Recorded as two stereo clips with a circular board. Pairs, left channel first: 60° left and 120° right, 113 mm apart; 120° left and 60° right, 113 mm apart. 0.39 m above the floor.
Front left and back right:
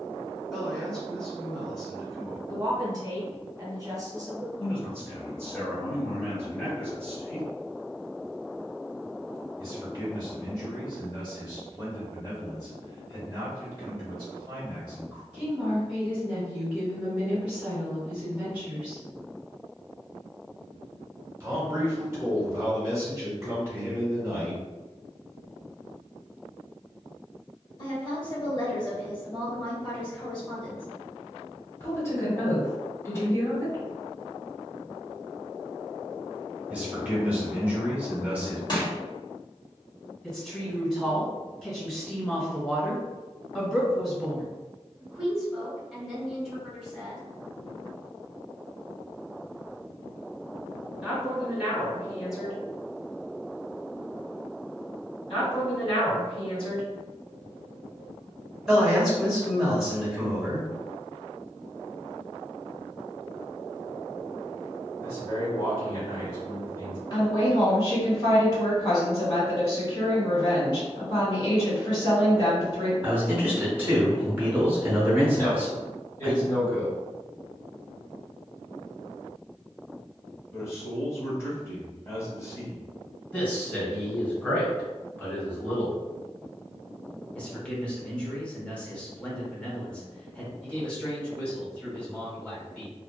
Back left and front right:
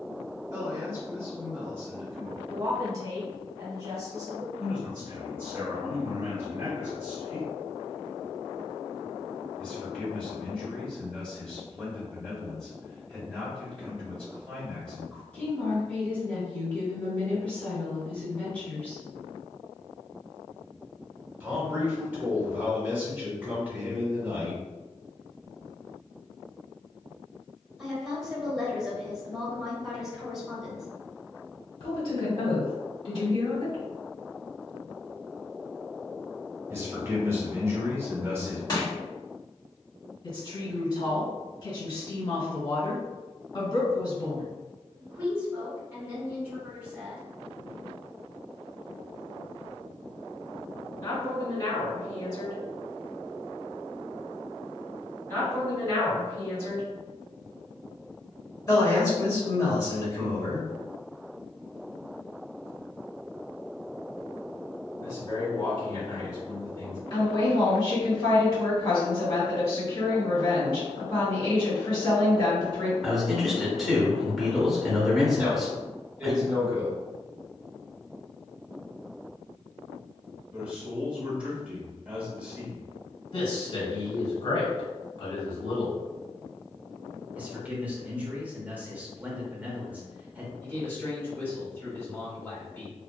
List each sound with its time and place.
0.5 s a man speaking: 20° right, 1.3 m
2.5 s a woman speaking: 90° right, 1.0 m
4.6 s a man speaking: 5° right, 1.5 m
9.6 s a man speaking: 45° left, 1.8 m
15.3 s a woman speaking: 175° left, 1.3 m
21.4 s a man speaking: 105° right, 1.3 m
27.8 s a woman speaking: 25° left, 1.7 m
31.8 s a woman speaking: 120° left, 1.5 m
36.7 s a man speaking: 65° right, 1.1 m
38.7 s crushing: 85° left, 1.3 m
40.2 s a woman speaking: 145° left, 1.6 m
45.0 s a woman speaking: 30° right, 1.3 m
51.0 s a woman speaking: 155° left, 1.3 m
55.3 s a woman speaking: 60° left, 1.9 m
58.7 s a man speaking: 155° left, 1.7 m
65.0 s a man speaking: 100° left, 1.7 m
67.1 s a woman speaking: 85° left, 1.8 m
73.0 s a man speaking: 145° right, 0.8 m
75.3 s a man speaking: 20° left, 2.0 m
80.5 s a man speaking: 10° left, 1.1 m
83.3 s a man speaking: 135° left, 1.5 m
87.3 s a man speaking: 5° right, 0.8 m
90.6 s a man speaking: 120° left, 1.5 m